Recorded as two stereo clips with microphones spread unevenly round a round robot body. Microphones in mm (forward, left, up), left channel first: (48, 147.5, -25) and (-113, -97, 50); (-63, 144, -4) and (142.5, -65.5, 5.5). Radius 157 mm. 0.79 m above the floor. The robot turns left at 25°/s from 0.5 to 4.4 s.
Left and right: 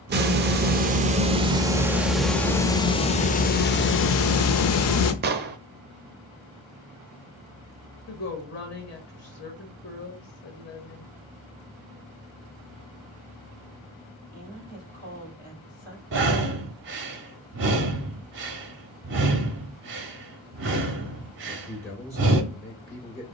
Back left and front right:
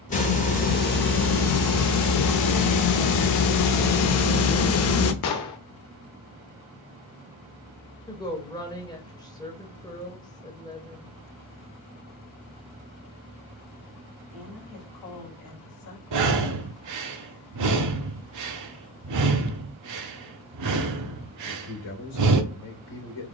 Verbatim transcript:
To go running after servant girls, said Levy. Anna had called at the cycle. The two devils make people get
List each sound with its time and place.
0.1 s a hiss: 160° right, 0.6 m; by 5.1 s 100° left, 0.6 m
5.2 s an explosion: straight behind, 0.6 m
8.1 s a woman speaking: 65° left, 1.2 m
14.3 s a woman speaking: 125° left, 2.5 m
16.1 s breathing: 75° right, 0.6 m
21.4 s a man speaking: 130° left, 2.5 m